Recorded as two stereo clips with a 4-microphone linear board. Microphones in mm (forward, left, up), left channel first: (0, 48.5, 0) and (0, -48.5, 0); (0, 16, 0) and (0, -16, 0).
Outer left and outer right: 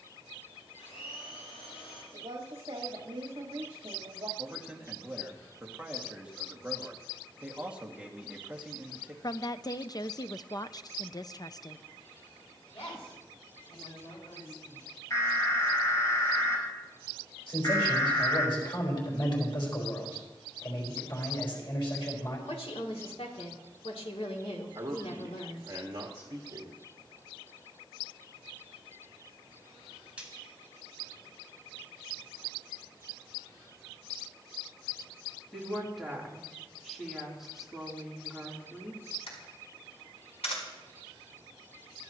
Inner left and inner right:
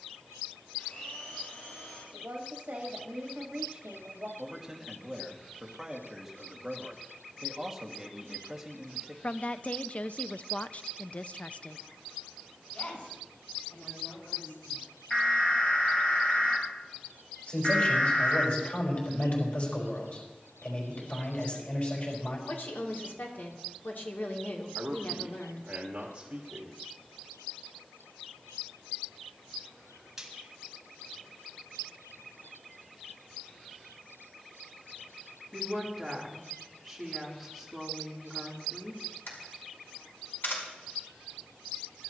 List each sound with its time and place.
0.8 s a blender: 80° left, 9 m
2.1 s a woman speaking: 55° right (ahead or behind), 2 m
4.4 s a man speaking: 10° right (ahead or behind), 2.5 m
9.2 s a woman speaking: 40° left (ahead or behind), 0.6 m
12.7 s a woman speaking: 70° left (ahead or behind), 8 m
15.1 s an alarm: 35° left (ahead or behind), 4.5 m
17.5 s a man speaking: 55° left (ahead or behind), 5 m
22.5 s a woman speaking: 80° left, 3 m
24.8 s a man speaking: 45° right (ahead or behind), 1.8 m
30.2 s frying: 10° right (ahead or behind), 3 m
35.5 s a woman speaking: centre (ahead or behind), 3.5 m
39.3 s a camera shutter: 85° left, 5 m